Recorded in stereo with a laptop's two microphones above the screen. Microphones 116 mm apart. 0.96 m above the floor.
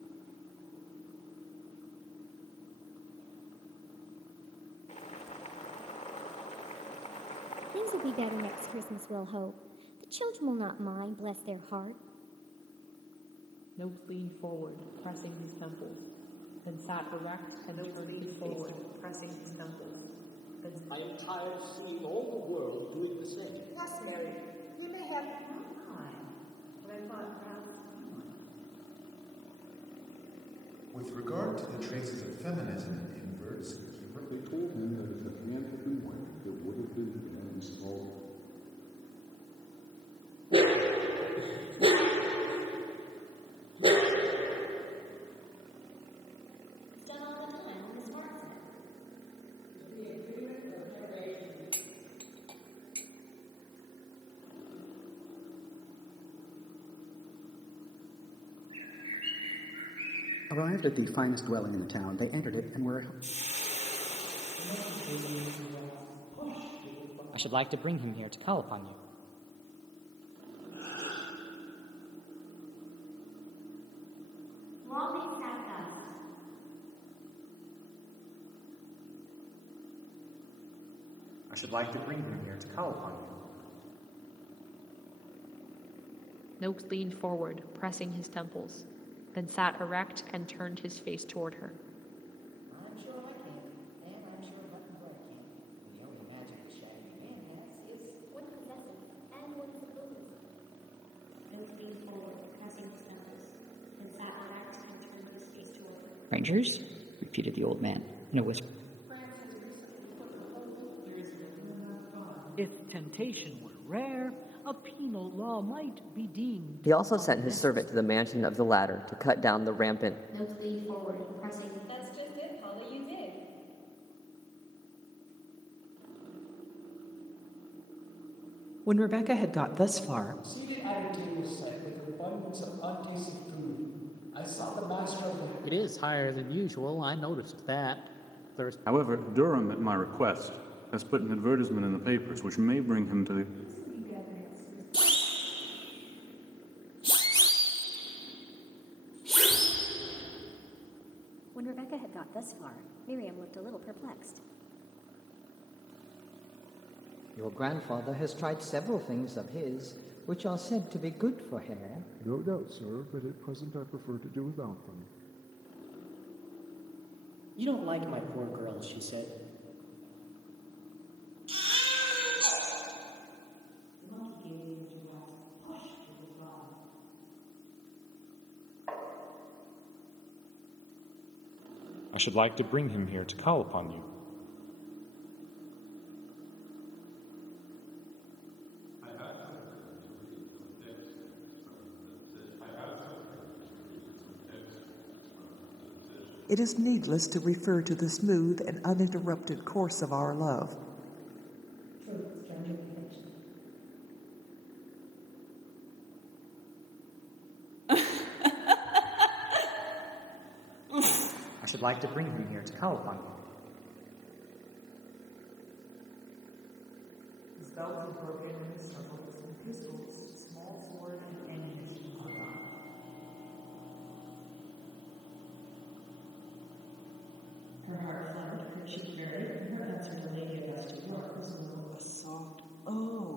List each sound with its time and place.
4.9 s boiling: 85° left, 2.5 m
7.7 s a woman speaking: 55° right (ahead or behind), 0.6 m
13.8 s a woman speaking: 55° left (ahead or behind), 0.8 m
17.8 s a woman speaking: 20° left (ahead or behind), 5 m
20.9 s a man speaking: 40° left (ahead or behind), 3.5 m
23.7 s a woman speaking: 35° left (ahead or behind), 3.5 m
25.4 s a woman speaking: 15° left (ahead or behind), 5 m
30.9 s a man speaking: 5° right (ahead or behind), 4 m
34.3 s a man speaking: 65° left (ahead or behind), 1.9 m
40.5 s a dog barking: 45° right (ahead or behind), 6.5 m
46.9 s a woman speaking: 65° left (ahead or behind), 6 m
49.7 s a man speaking: 45° left (ahead or behind), 9.5 m
51.7 s cutlery clinking: 50° right (ahead or behind), 0.6 m
58.7 s a bird: 55° right (ahead or behind), 3.5 m
60.5 s a man speaking: 40° left (ahead or behind), 1.1 m
63.2 s frying: 80° left, 2.5 m
64.6 s a woman speaking: 80° left, 4 m
67.3 s a man speaking: 55° right (ahead or behind), 0.6 m
70.7 s a gasp: 20° left (ahead or behind), 5.5 m
74.8 s a woman speaking: 15° left (ahead or behind), 7.5 m
81.5 s a man speaking: 30° right (ahead or behind), 1.7 m
86.6 s a woman speaking: 10° left (ahead or behind), 0.9 m
92.7 s a man speaking: 50° right (ahead or behind), 5 m
98.3 s a woman speaking: 15° left (ahead or behind), 3.5 m
101.5 s a woman speaking: 80° right, 7.5 m
106.3 s a man speaking: 75° right (ahead or behind), 0.7 m
109.1 s a woman speaking: 40° right (ahead or behind), 7 m
111.0 s a woman speaking: 75° right (ahead or behind), 8 m
112.6 s a man speaking: 10° right (ahead or behind), 0.7 m
116.8 s a man speaking: 30° left (ahead or behind), 0.7 m
120.3 s a woman speaking: 30° left (ahead or behind), 8 m
121.9 s a woman speaking: 55° left (ahead or behind), 5 m
128.9 s a woman speaking: centre (ahead or behind), 0.9 m
130.4 s a man speaking: 45° left (ahead or behind), 4.5 m
135.6 s a man speaking: 35° left (ahead or behind), 0.6 m
138.9 s a man speaking: 25° right (ahead or behind), 1.0 m
143.5 s a woman speaking: 70° left (ahead or behind), 8 m
144.9 s a siren: 50° left (ahead or behind), 3 m; by 149.9 s centre (ahead or behind), 5 m
151.6 s a woman speaking: 20° left (ahead or behind), 1.6 m
157.4 s a man speaking: centre (ahead or behind), 0.6 m
162.2 s a man speaking: 35° right (ahead or behind), 0.5 m
167.6 s a man speaking: 60° right (ahead or behind), 1.9 m
171.5 s a baby crying: 55° right (ahead or behind), 4 m
174.0 s a woman speaking: 85° left, 10 m
178.9 s tapping: 10° left (ahead or behind), 5.5 m
182.1 s a man speaking: 65° left (ahead or behind), 0.5 m
189.0 s a man speaking: 15° right (ahead or behind), 7.5 m
192.6 s a man speaking: 10° right (ahead or behind), 8 m
196.5 s a woman speaking: 30° left (ahead or behind), 0.6 m
202.0 s a woman speaking: 85° right, 4.5 m
207.9 s a giggle: 65° right (ahead or behind), 0.9 m
211.6 s a man speaking: 30° right (ahead or behind), 1.1 m
217.6 s a woman speaking: 20° right (ahead or behind), 6.5 m
222.2 s a microwave: 50° right (ahead or behind), 5 m
227.8 s a woman speaking: 75° right (ahead or behind), 7 m
231.9 s a woman speaking: 65° left (ahead or behind), 1.8 m